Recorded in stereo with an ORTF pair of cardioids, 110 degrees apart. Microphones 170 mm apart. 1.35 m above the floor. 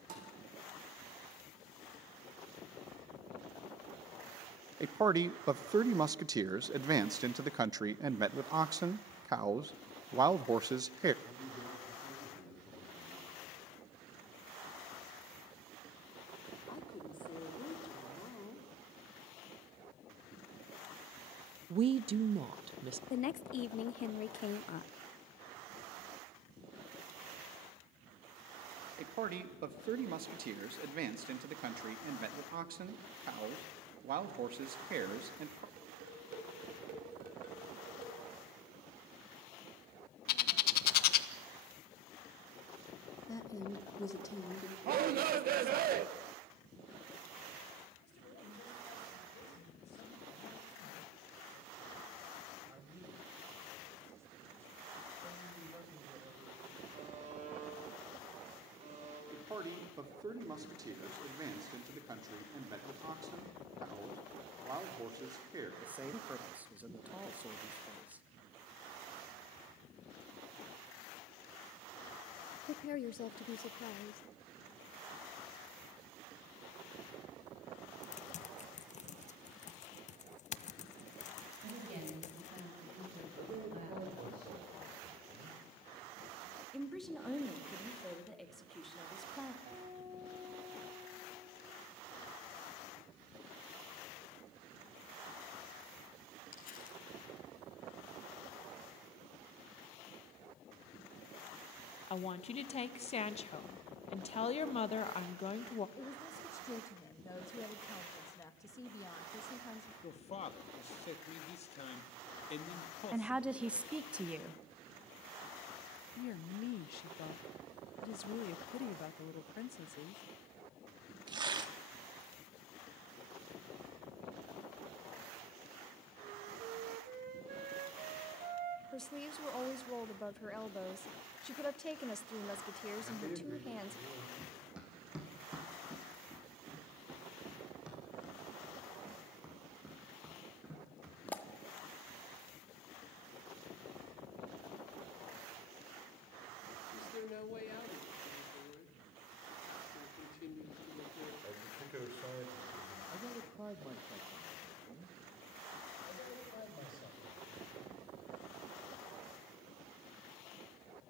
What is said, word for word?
A party of thirty musketeers advanced into the country and met with oxen, cows, wild horses, hares. We do not, Miss. The next evening, Henry came up. A party of thirty musketeers advanced into the country and met with oxen, cows, wild horses, hares, and that end was attained. A party of thirty musketeers advanced into the country and met with oxen, cows, wild horses, hares. The same purpose was in the tall soldier's face. Prepare yourself to be surprised. In Britain only could he further the execution of his plan. I want you to take Sancho and tell your mother I'm going to walk. It was this which drew to him those who had intelligence enough to see beyond distant kinds of. Your father has set me this time an impossible. And how did he speak to you? Dear me, she thought. It is really a pity about the little princesses. Her sleeves were always rolled above her elbows. She could have taken us three musketeers in her two hands. Is there no way out of it? Continue to look at a particular side. I gotta pride myself. I gotta pride myself.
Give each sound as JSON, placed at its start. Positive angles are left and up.
{"t": 0.1, "sound": "a thud", "azimuth_deg": -55, "distance_m": 5.0}
{"t": 4.8, "sound": "a man speaking", "azimuth_deg": -25, "distance_m": 0.7}
{"t": 11.2, "sound": "a man speaking", "azimuth_deg": 5, "distance_m": 8.5}
{"t": 16.7, "sound": "a woman speaking", "azimuth_deg": 30, "distance_m": 3.0}
{"t": 21.7, "sound": "a woman speaking", "azimuth_deg": -35, "distance_m": 0.6}
{"t": 23.1, "sound": "a woman speaking", "azimuth_deg": 50, "distance_m": 0.7}
{"t": 29.0, "sound": "a man speaking", "azimuth_deg": -60, "distance_m": 2.0}
{"t": 35.8, "sound": "dishes clattering", "azimuth_deg": -55, "distance_m": 5.5}
{"t": 40.3, "sound": "a bird", "azimuth_deg": 70, "distance_m": 1.4}
{"t": 43.3, "sound": "a woman speaking", "azimuth_deg": 20, "distance_m": 2.5}
{"t": 44.8, "sound": "a shout", "azimuth_deg": -65, "distance_m": 1.5}
{"t": 48.0, "sound": "a man speaking", "azimuth_deg": 70, "distance_m": 5.5}
{"t": 52.7, "sound": "a man speaking", "azimuth_deg": -15, "distance_m": 5.5}
{"t": 56.9, "sound": "a buzzer", "azimuth_deg": -40, "distance_m": 8.5}
{"t": 59.3, "sound": "a man speaking", "azimuth_deg": -20, "distance_m": 3.0}
{"t": 65.8, "sound": "a man speaking", "azimuth_deg": -10, "distance_m": 2.0}
{"t": 72.7, "sound": "a woman speaking", "azimuth_deg": 60, "distance_m": 0.9}
{"t": 78.0, "sound": "typing on a keyboard", "azimuth_deg": 45, "distance_m": 1.0}
{"t": 81.6, "sound": "a woman speaking", "azimuth_deg": -40, "distance_m": 7.5}
{"t": 83.4, "sound": "a man speaking", "azimuth_deg": -55, "distance_m": 4.5}
{"t": 86.7, "sound": "a woman speaking", "azimuth_deg": 0, "distance_m": 3.5}
{"t": 89.7, "sound": "a guitar", "azimuth_deg": -55, "distance_m": 6.5}
{"t": 96.5, "sound": "crumpling", "azimuth_deg": 55, "distance_m": 5.0}
{"t": 102.1, "sound": "a woman speaking", "azimuth_deg": 40, "distance_m": 1.6}
{"t": 106.0, "sound": "a woman speaking", "azimuth_deg": 20, "distance_m": 2.5}
{"t": 110.0, "sound": "a man speaking", "azimuth_deg": 40, "distance_m": 1.8}
{"t": 113.1, "sound": "a woman speaking", "azimuth_deg": -5, "distance_m": 1.1}
{"t": 116.2, "sound": "a woman speaking", "azimuth_deg": 70, "distance_m": 0.6}
{"t": 121.3, "sound": "tearing paper", "azimuth_deg": -25, "distance_m": 2.5}
{"t": 126.2, "sound": "a flute", "azimuth_deg": -60, "distance_m": 2.5}
{"t": 128.9, "sound": "a woman speaking", "azimuth_deg": 5, "distance_m": 0.8}
{"t": 133.0, "sound": "a man speaking", "azimuth_deg": -5, "distance_m": 5.0}
{"t": 134.4, "sound": "running footsteps", "azimuth_deg": -5, "distance_m": 5.0}
{"t": 141.3, "sound": "a pop", "azimuth_deg": 10, "distance_m": 1.6}
{"t": 146.9, "sound": "a woman speaking", "azimuth_deg": 55, "distance_m": 3.5}
{"t": 151.4, "sound": "a man speaking", "azimuth_deg": -15, "distance_m": 5.0}
{"t": 153.1, "sound": "a man speaking", "azimuth_deg": -10, "distance_m": 1.9}
{"t": 156.1, "sound": "a man speaking", "azimuth_deg": 55, "distance_m": 8.0}